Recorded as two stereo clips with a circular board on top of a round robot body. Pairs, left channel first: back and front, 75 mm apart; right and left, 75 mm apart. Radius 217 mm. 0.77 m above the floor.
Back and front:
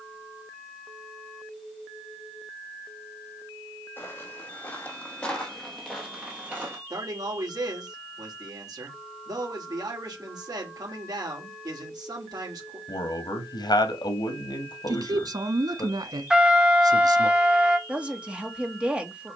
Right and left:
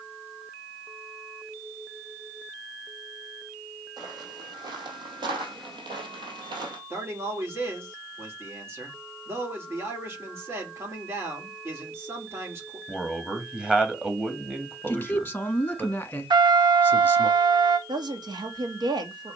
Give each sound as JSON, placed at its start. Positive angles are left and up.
{"t": 4.0, "sound": "footsteps", "azimuth_deg": 120, "distance_m": 3.0}
{"t": 6.9, "sound": "a man speaking", "azimuth_deg": 35, "distance_m": 2.5}
{"t": 12.9, "sound": "a man speaking", "azimuth_deg": 170, "distance_m": 2.5}
{"t": 14.9, "sound": "a man speaking", "azimuth_deg": -25, "distance_m": 1.8}
{"t": 16.3, "sound": "a trumpet", "azimuth_deg": 80, "distance_m": 1.0}
{"t": 17.9, "sound": "a woman speaking", "azimuth_deg": 75, "distance_m": 2.0}